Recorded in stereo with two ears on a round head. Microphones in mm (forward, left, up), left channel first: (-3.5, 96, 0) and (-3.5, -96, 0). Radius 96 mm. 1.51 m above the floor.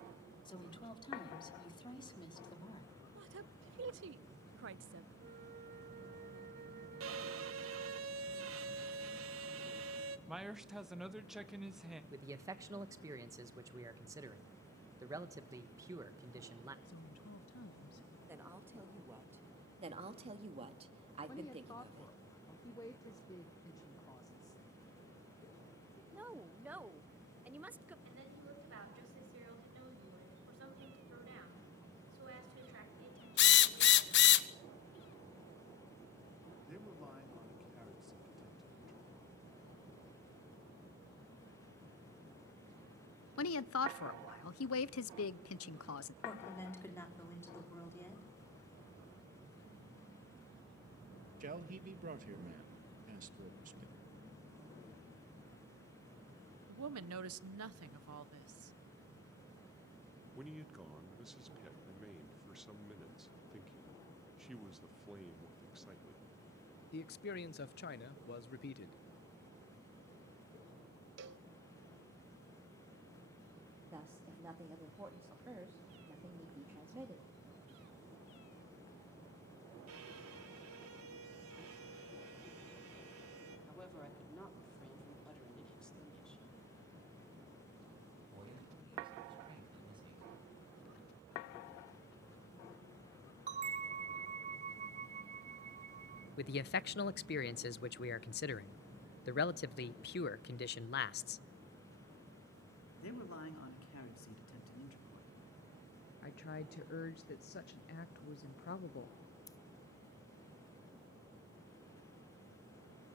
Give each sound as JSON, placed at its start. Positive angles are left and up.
{"t": 0.5, "sound": "a woman speaking", "side_deg": 25, "distance_m": 3.5}
{"t": 3.1, "sound": "a woman speaking", "side_deg": -65, "distance_m": 0.8}
{"t": 5.2, "sound": "a flute", "side_deg": -45, "distance_m": 2.0}
{"t": 7.0, "sound": "a violin", "side_deg": -75, "distance_m": 1.5}
{"t": 10.3, "sound": "a man speaking", "side_deg": 0, "distance_m": 1.6}
{"t": 12.1, "sound": "a man speaking", "side_deg": -15, "distance_m": 1.5}
{"t": 16.9, "sound": "a woman speaking", "side_deg": 85, "distance_m": 1.5}
{"t": 18.3, "sound": "a woman speaking", "side_deg": -10, "distance_m": 2.0}
{"t": 19.8, "sound": "a woman speaking", "side_deg": -30, "distance_m": 2.0}
{"t": 21.3, "sound": "a woman speaking", "side_deg": 20, "distance_m": 1.2}
{"t": 26.1, "sound": "a woman speaking", "side_deg": -10, "distance_m": 1.0}
{"t": 28.1, "sound": "a woman speaking", "side_deg": -65, "distance_m": 8.5}
{"t": 33.4, "sound": "a drill", "side_deg": 60, "distance_m": 1.3}
{"t": 36.6, "sound": "a man speaking", "side_deg": 0, "distance_m": 4.5}
{"t": 43.4, "sound": "a woman speaking", "side_deg": 80, "distance_m": 0.8}
{"t": 46.2, "sound": "a woman speaking", "side_deg": 15, "distance_m": 4.5}
{"t": 51.4, "sound": "a man speaking", "side_deg": -40, "distance_m": 1.7}
{"t": 56.7, "sound": "a woman speaking", "side_deg": -85, "distance_m": 1.0}
{"t": 60.4, "sound": "a man speaking", "side_deg": 0, "distance_m": 1.0}
{"t": 66.9, "sound": "a man speaking", "side_deg": 50, "distance_m": 0.6}
{"t": 71.2, "sound": "a cowbell", "side_deg": -60, "distance_m": 0.8}
{"t": 73.9, "sound": "a woman speaking", "side_deg": -10, "distance_m": 2.0}
{"t": 79.9, "sound": "a violin", "side_deg": -85, "distance_m": 4.5}
{"t": 83.7, "sound": "a woman speaking", "side_deg": 5, "distance_m": 4.0}
{"t": 88.3, "sound": "a man speaking", "side_deg": -25, "distance_m": 8.0}
{"t": 93.5, "sound": "a bell", "side_deg": -40, "distance_m": 2.5}
{"t": 96.4, "sound": "a man speaking", "side_deg": 55, "distance_m": 0.7}
{"t": 103.0, "sound": "a man speaking", "side_deg": 75, "distance_m": 3.5}
{"t": 106.2, "sound": "a woman speaking", "side_deg": 55, "distance_m": 0.6}
{"t": 109.5, "sound": "scissors", "side_deg": 15, "distance_m": 0.8}